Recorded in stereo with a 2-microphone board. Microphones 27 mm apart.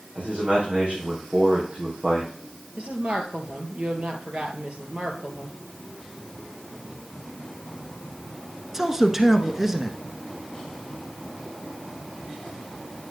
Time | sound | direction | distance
0.1 | a man speaking | 50° right (ahead or behind) | 5 m
2.8 | a woman speaking | 55° right (ahead or behind) | 2 m
8.7 | a man speaking | 15° right (ahead or behind) | 1.1 m